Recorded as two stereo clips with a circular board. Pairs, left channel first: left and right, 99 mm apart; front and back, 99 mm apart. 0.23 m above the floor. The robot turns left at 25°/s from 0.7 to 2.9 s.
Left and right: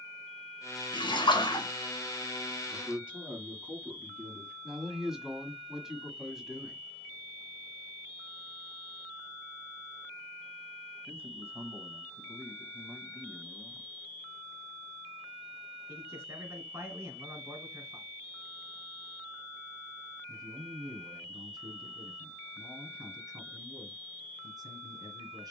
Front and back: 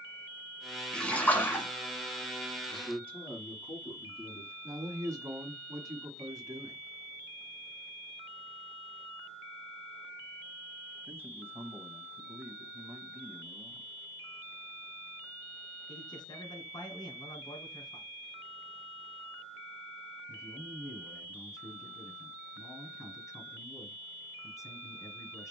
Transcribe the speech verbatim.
For a time, the culprit began to... Now that he is gone, what do you propose doing? Vincent was humble enough to believe that he might be in the wrong. Katie kissed everybody quietly and went on board with her father. If you only knew what I had gone through to get rid of him, and all on account of trumpeting wood, he'd send me every brush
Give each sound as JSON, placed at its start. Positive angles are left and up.
{"t": 0.9, "sound": "a splash", "azimuth_deg": 80, "distance_m": 1.4}
{"t": 2.7, "sound": "a man speaking", "azimuth_deg": -5, "distance_m": 4.5}
{"t": 4.6, "sound": "a man speaking", "azimuth_deg": -175, "distance_m": 1.5}
{"t": 11.1, "sound": "a man speaking", "azimuth_deg": -135, "distance_m": 1.2}
{"t": 15.9, "sound": "a man speaking", "azimuth_deg": -30, "distance_m": 3.0}
{"t": 20.3, "sound": "a man speaking", "azimuth_deg": -50, "distance_m": 2.5}